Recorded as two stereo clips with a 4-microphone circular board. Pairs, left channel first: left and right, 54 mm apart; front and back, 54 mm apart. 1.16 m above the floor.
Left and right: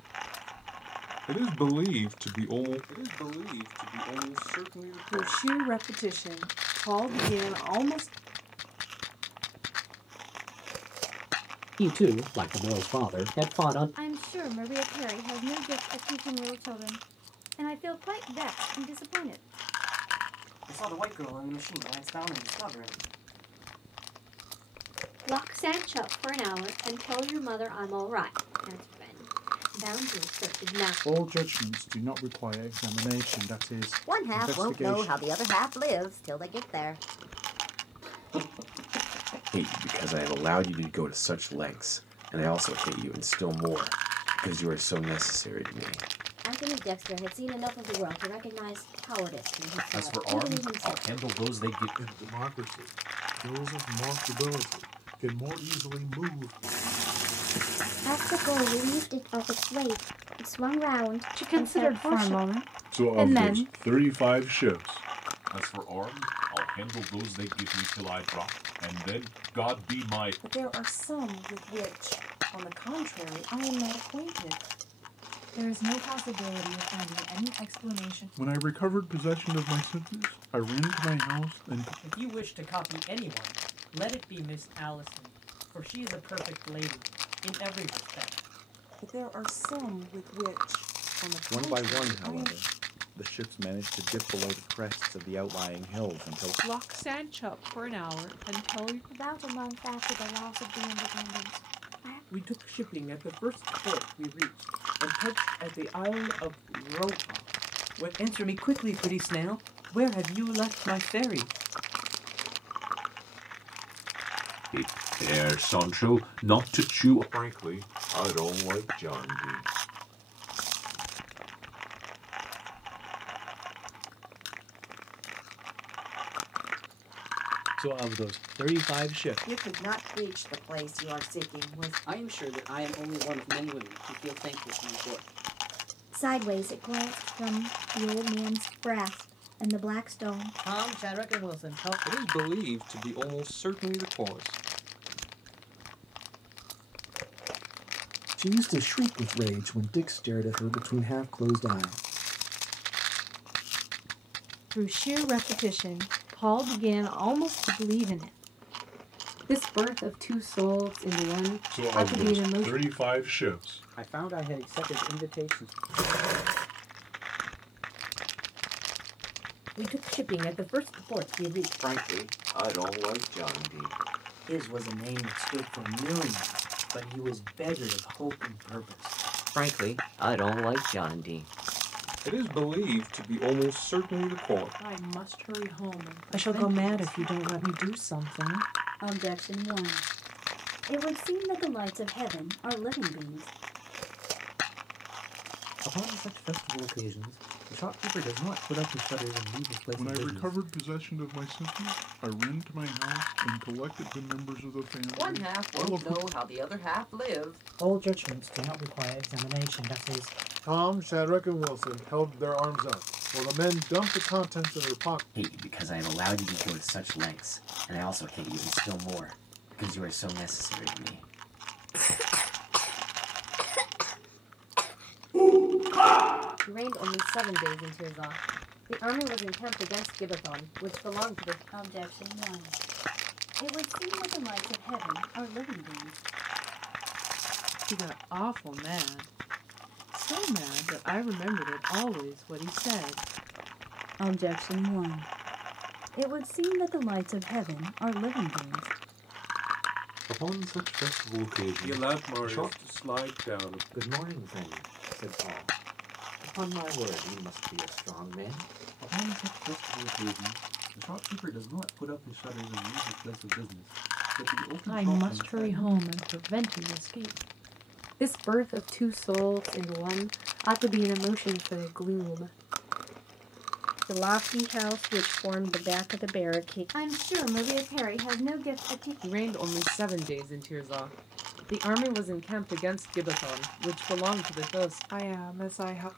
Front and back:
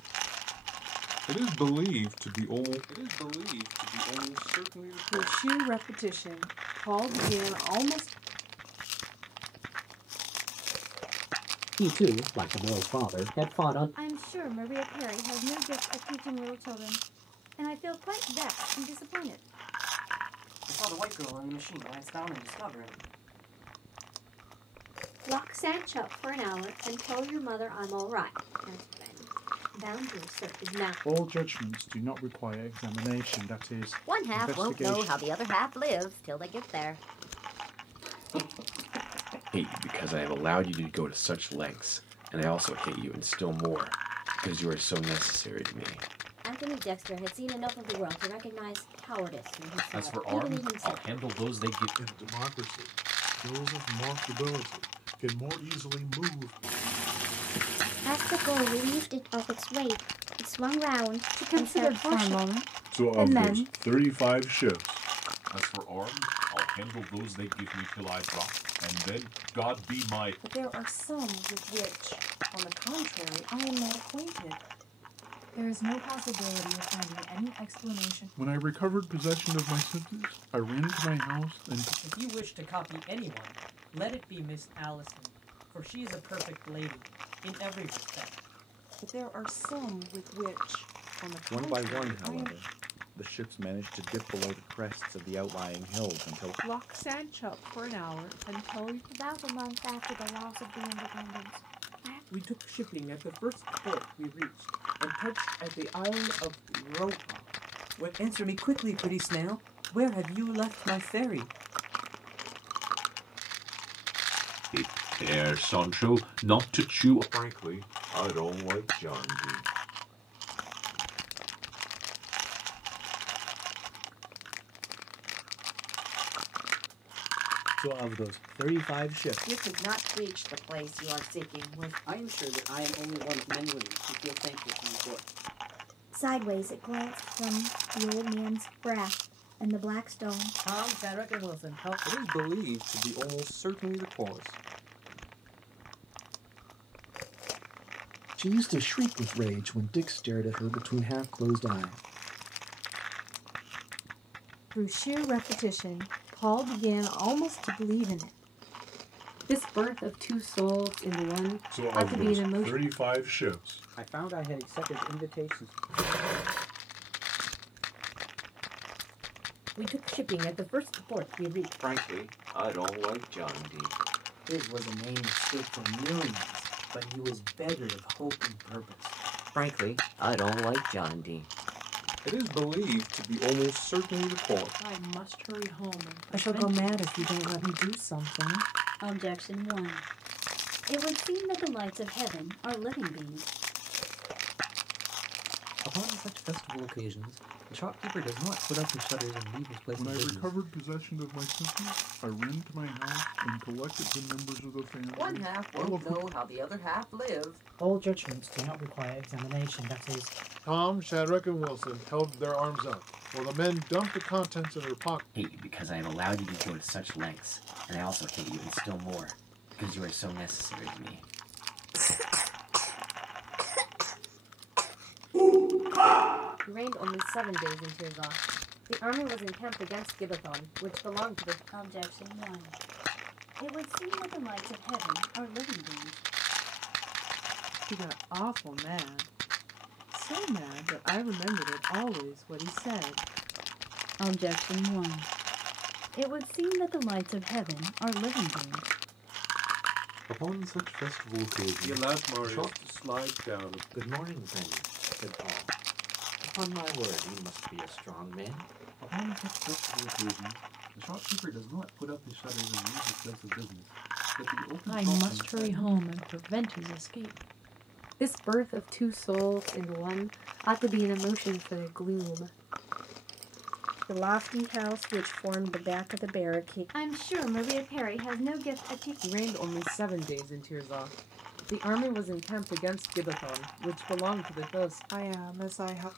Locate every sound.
1.3 s a man speaking: 90° left, 0.7 m; by 2.8 s straight ahead, 0.9 m
2.9 s a man speaking: 110° left, 1.5 m
5.1 s a woman speaking: 130° left, 1.3 m
7.1 s a whoosh: 160° left, 0.6 m
11.8 s a man speaking: 25° left, 0.6 m
14.0 s a woman speaking: 140° right, 0.9 m
20.7 s a man speaking: 105° left, 1.9 m
25.3 s a woman speaking: 155° right, 1.6 m
31.1 s a man speaking: 65° right, 0.9 m
34.1 s a woman speaking: 65° left, 0.6 m
38.0 s laughter: 65° right, 1.1 m
39.5 s a man speaking: 120° right, 0.8 m
46.4 s a woman speaking: 95° right, 1.0 m
49.9 s a man speaking: 115° left, 2 m
52.0 s a man speaking: 80° right, 1.2 m
56.6 s boiling: 60° left, 0.8 m
58.0 s a woman speaking: 95° left, 0.8 m
61.4 s a woman speaking: 165° right, 0.8 m
62.9 s a man speaking: 45° right, 0.9 m
65.5 s a man speaking: 40° left, 2 m
70.4 s a woman speaking: 55° left, 1.7 m
75.6 s a woman speaking: 40° left, 1.9 m
78.4 s a man speaking: 125° left, 0.6 m
82.0 s a woman speaking: 140° left, 1.6 m
89.0 s a woman speaking: 75° right, 1.1 m
91.5 s a man speaking: 135° right, 0.7 m
96.6 s a woman speaking: 5° left, 0.7 m
99.1 s a woman speaking: 120° left, 0.7 m
102.3 s a woman speaking: 40° left, 1.2 m
108.2 s a man speaking: 155° left, 1.1 m
114.7 s a man speaking: 115° left, 2 m
117.3 s a man speaking: 5° left, 1.2 m
127.8 s a man speaking: 15° right, 0.5 m
129.5 s a woman speaking: 110° left, 1.8 m
132.1 s a man speaking: 165° right, 1.4 m
136.1 s a woman speaking: 175° right, 1.5 m
140.7 s a man speaking: 160° left, 0.8 m
142.1 s a man speaking: 170° left, 0.7 m
148.4 s a man speaking: 70° left, 1.0 m
154.8 s a woman speaking: 20° right, 0.7 m
159.5 s a woman speaking: 60° right, 1.2 m
161.7 s a man speaking: 160° right, 1.7 m
164.0 s a man speaking: 45° left, 0.5 m
165.9 s an explosion: 115° left, 1.9 m
169.8 s a woman speaking: 135° left, 0.8 m
171.8 s a man speaking: 120° left, 1.7 m
174.5 s a man speaking: 170° right, 1.4 m
179.6 s a man speaking: 30° left, 0.7 m
182.2 s a man speaking: 140° right, 1.4 m
184.8 s a woman speaking: 50° left, 1.6 m
186.3 s a woman speaking: 20° right, 0.7 m
189.0 s a woman speaking: 75° left, 1.4 m
195.8 s a man speaking: 100° left, 0.8 m
200.0 s a man speaking: straight ahead, 0.7 m
205.2 s a woman speaking: 165° right, 1.5 m
207.8 s a man speaking: 130° right, 1.4 m
210.7 s a man speaking: 75° right, 0.7 m
215.3 s a man speaking: 115° left, 2 m
221.9 s a cough: 145° left, 0.7 m
225.3 s a shout: 150° left, 1.3 m
226.7 s a woman speaking: 120° left, 0.8 m
231.7 s a woman speaking: 40° left, 2.0 m
237.9 s a woman speaking: 165° right, 1.0 m
244.2 s a woman speaking: 65° right, 0.6 m
250.3 s a man speaking: 170° left, 1.2 m
251.8 s a man speaking: 135° left, 1.2 m
253.9 s a man speaking: 90° right, 1.1 m
259.0 s a man speaking: 115° left, 2 m
264.9 s a woman speaking: 75° right, 0.6 m
268.2 s a woman speaking: 45° left, 1.0 m
274.1 s a woman speaking: 155° left, 0.6 m
276.9 s a woman speaking: 70° right, 1.2 m
279.2 s a woman speaking: straight ahead, 0.6 m
285.1 s a woman speaking: 150° left, 0.9 m